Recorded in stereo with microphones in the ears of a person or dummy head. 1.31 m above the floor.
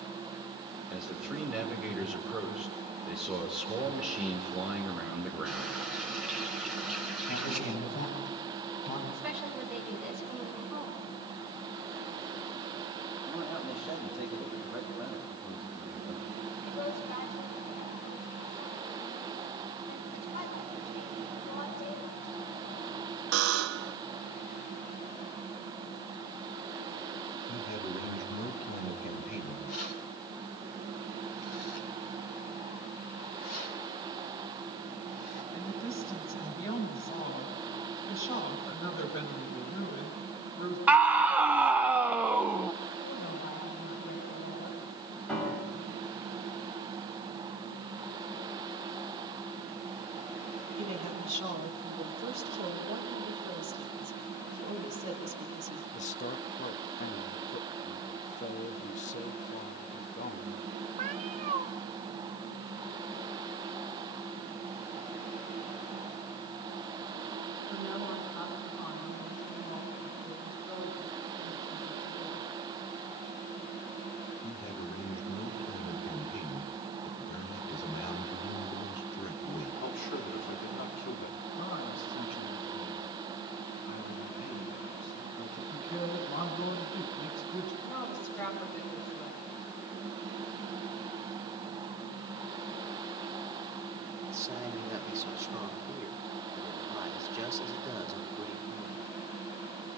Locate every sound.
0.9 s a man speaking: centre (ahead or behind), 4.5 m
5.5 s a running tap: centre (ahead or behind), 10 m
7.3 s a man speaking: 40° left (ahead or behind), 8.5 m
9.1 s a woman speaking: 5° right (ahead or behind), 6 m
13.3 s a man speaking: 5° right (ahead or behind), 3.5 m
16.6 s a woman speaking: 40° left (ahead or behind), 5.5 m
23.3 s a buzzer: 75° right (ahead or behind), 0.5 m
27.5 s a man speaking: 45° left (ahead or behind), 5.5 m
29.7 s keys jangling: 75° left (ahead or behind), 4.5 m
35.5 s a woman speaking: 25° left (ahead or behind), 9 m
40.9 s a scream: 5° right (ahead or behind), 1.0 m
43.0 s a woman speaking: 70° left (ahead or behind), 7.5 m
45.3 s a piano: 10° left (ahead or behind), 7.5 m
50.8 s a woman speaking: 30° right (ahead or behind), 5.5 m
55.9 s a man speaking: 35° left (ahead or behind), 0.8 m
61.0 s a cat meowing: 40° right (ahead or behind), 0.9 m
67.7 s a woman speaking: 10° left (ahead or behind), 7.5 m
74.4 s a man speaking: 30° left (ahead or behind), 3 m
79.8 s a man speaking: 60° left (ahead or behind), 3 m
81.5 s a man speaking: 40° left (ahead or behind), 8.5 m
87.8 s a woman speaking: 15° left (ahead or behind), 6.5 m
94.3 s a man speaking: 20° right (ahead or behind), 2.0 m